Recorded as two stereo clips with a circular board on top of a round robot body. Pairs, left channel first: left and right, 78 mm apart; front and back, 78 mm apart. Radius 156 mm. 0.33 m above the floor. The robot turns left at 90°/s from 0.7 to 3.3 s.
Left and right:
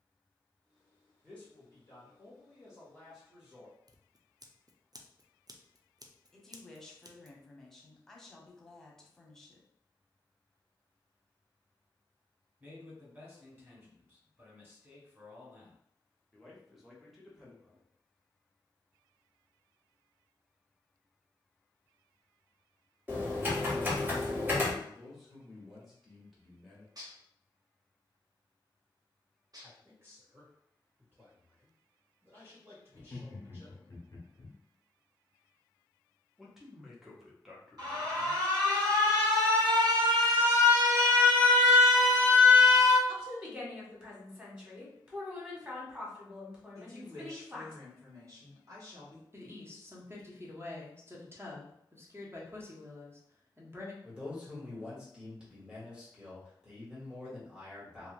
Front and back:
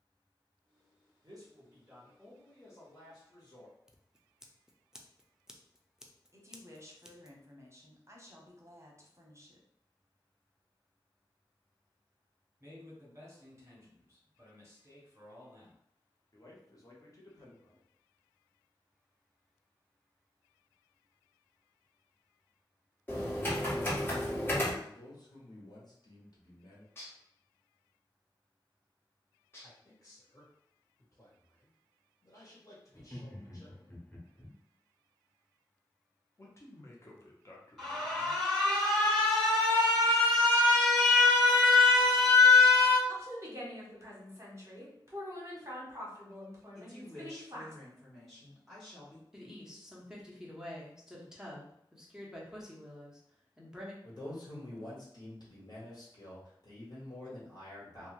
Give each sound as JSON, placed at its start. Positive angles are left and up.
{"t": 1.2, "sound": "a man speaking", "azimuth_deg": 175, "distance_m": 1.2}
{"t": 3.9, "sound": "scissors", "azimuth_deg": -100, "distance_m": 0.6}
{"t": 6.3, "sound": "a woman speaking", "azimuth_deg": 175, "distance_m": 1.0}
{"t": 12.6, "sound": "a man speaking", "azimuth_deg": -145, "distance_m": 1.7}
{"t": 16.3, "sound": "a man speaking", "azimuth_deg": 0, "distance_m": 1.2}
{"t": 23.1, "sound": "typing on a keyboard", "azimuth_deg": -40, "distance_m": 1.6}
{"t": 24.8, "sound": "a man speaking", "azimuth_deg": 0, "distance_m": 1.5}
{"t": 26.9, "sound": "dishes clattering", "azimuth_deg": -55, "distance_m": 1.1}
{"t": 29.6, "sound": "a man speaking", "azimuth_deg": -30, "distance_m": 1.6}
{"t": 32.9, "sound": "laughter", "azimuth_deg": 60, "distance_m": 1.3}
{"t": 36.4, "sound": "a man speaking", "azimuth_deg": -5, "distance_m": 1.0}
{"t": 37.8, "sound": "an alarm", "azimuth_deg": -85, "distance_m": 1.9}
{"t": 43.1, "sound": "a woman speaking", "azimuth_deg": -150, "distance_m": 1.7}
{"t": 46.8, "sound": "a woman speaking", "azimuth_deg": -90, "distance_m": 1.6}
{"t": 49.3, "sound": "a woman speaking", "azimuth_deg": -105, "distance_m": 1.1}
{"t": 54.0, "sound": "a man speaking", "azimuth_deg": -10, "distance_m": 1.5}